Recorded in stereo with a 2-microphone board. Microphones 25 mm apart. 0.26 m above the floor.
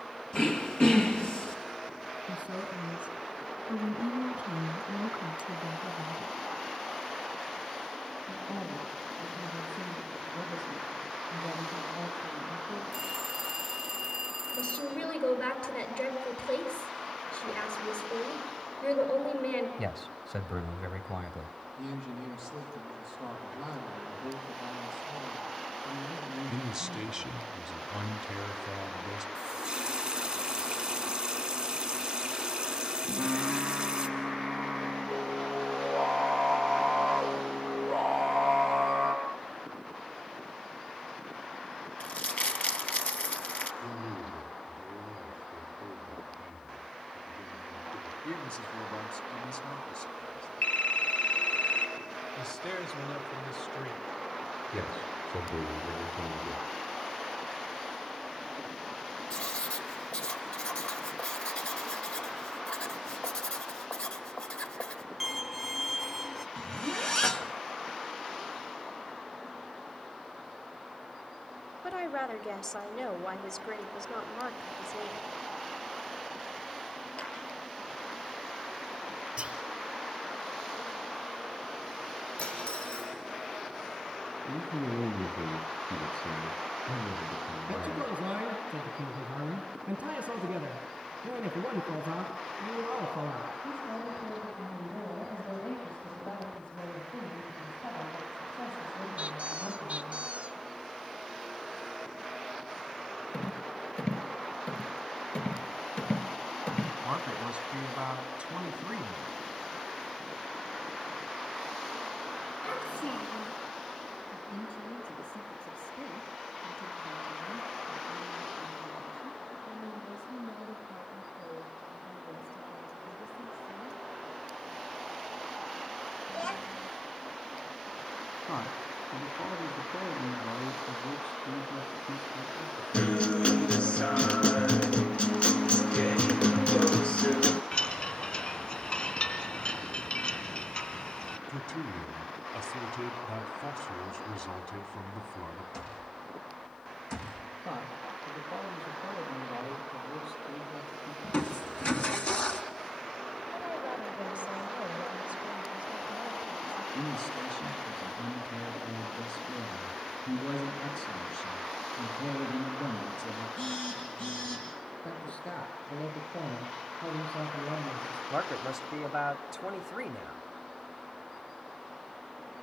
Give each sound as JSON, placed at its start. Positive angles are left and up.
{"t": 0.3, "sound": "throat clearing", "side_deg": 40, "distance_m": 2.5}
{"t": 2.3, "sound": "a woman speaking", "side_deg": -55, "distance_m": 2.5}
{"t": 8.3, "sound": "a woman speaking", "side_deg": 45, "distance_m": 7.5}
{"t": 12.9, "sound": "a phone ringing", "side_deg": -10, "distance_m": 2.5}
{"t": 14.5, "sound": "a woman speaking", "side_deg": 70, "distance_m": 5.0}
{"t": 19.8, "sound": "a man speaking", "side_deg": 5, "distance_m": 1.2}
{"t": 21.8, "sound": "a man speaking", "side_deg": 20, "distance_m": 8.0}
{"t": 26.5, "sound": "a man speaking", "side_deg": -15, "distance_m": 1.2}
{"t": 29.4, "sound": "a running tap", "side_deg": -30, "distance_m": 1.7}
{"t": 33.1, "sound": "singing", "side_deg": 20, "distance_m": 4.5}
{"t": 42.0, "sound": "crumpling", "side_deg": 70, "distance_m": 1.1}
{"t": 43.8, "sound": "a man speaking", "side_deg": -20, "distance_m": 6.5}
{"t": 48.2, "sound": "a man speaking", "side_deg": 50, "distance_m": 1.8}
{"t": 50.6, "sound": "a phone ringing", "side_deg": 65, "distance_m": 2.0}
{"t": 52.4, "sound": "a man speaking", "side_deg": 30, "distance_m": 1.3}
{"t": 54.7, "sound": "a man speaking", "side_deg": 70, "distance_m": 3.5}
{"t": 59.3, "sound": "writing", "side_deg": 60, "distance_m": 1.7}
{"t": 65.2, "sound": "a violin", "side_deg": 0, "distance_m": 0.5}
{"t": 66.6, "sound": "a zipper", "side_deg": 30, "distance_m": 1.1}
{"t": 71.8, "sound": "a woman speaking", "side_deg": 20, "distance_m": 0.9}
{"t": 77.2, "sound": "a clap", "side_deg": 55, "distance_m": 6.5}
{"t": 79.4, "sound": "whispering", "side_deg": -35, "distance_m": 4.5}
{"t": 82.4, "sound": "cutlery clinking", "side_deg": 80, "distance_m": 7.5}
{"t": 84.5, "sound": "a man speaking", "side_deg": 45, "distance_m": 3.5}
{"t": 87.7, "sound": "a man speaking", "side_deg": -50, "distance_m": 4.5}
{"t": 93.6, "sound": "a woman speaking", "side_deg": 70, "distance_m": 7.5}
{"t": 99.2, "sound": "a squeak", "side_deg": -60, "distance_m": 0.7}
{"t": 103.3, "sound": "a rattle", "side_deg": 50, "distance_m": 1.2}
{"t": 107.0, "sound": "a man speaking", "side_deg": -45, "distance_m": 2.0}
{"t": 112.6, "sound": "a child speaking", "side_deg": 60, "distance_m": 5.5}
{"t": 114.3, "sound": "a woman speaking", "side_deg": 60, "distance_m": 3.0}
{"t": 119.7, "sound": "a woman speaking", "side_deg": 50, "distance_m": 5.5}
{"t": 126.3, "sound": "a child speaking", "side_deg": 40, "distance_m": 0.6}
{"t": 128.5, "sound": "a man speaking", "side_deg": 60, "distance_m": 1.8}
{"t": 132.9, "sound": "a guitar", "side_deg": 55, "distance_m": 0.7}
{"t": 137.7, "sound": "a chime", "side_deg": 50, "distance_m": 2.5}
{"t": 141.5, "sound": "a man speaking", "side_deg": 50, "distance_m": 2.5}
{"t": 145.7, "sound": "an alarm clock", "side_deg": 30, "distance_m": 8.5}
{"t": 147.7, "sound": "a man speaking", "side_deg": 20, "distance_m": 6.0}
{"t": 151.2, "sound": "crushing", "side_deg": 60, "distance_m": 2.0}
{"t": 153.5, "sound": "a woman speaking", "side_deg": -45, "distance_m": 5.5}
{"t": 156.9, "sound": "a man speaking", "side_deg": 45, "distance_m": 3.5}
{"t": 163.6, "sound": "a phone buzzing", "side_deg": 65, "distance_m": 8.5}
{"t": 165.0, "sound": "a man speaking", "side_deg": 55, "distance_m": 8.0}
{"t": 168.3, "sound": "a man speaking", "side_deg": -10, "distance_m": 0.9}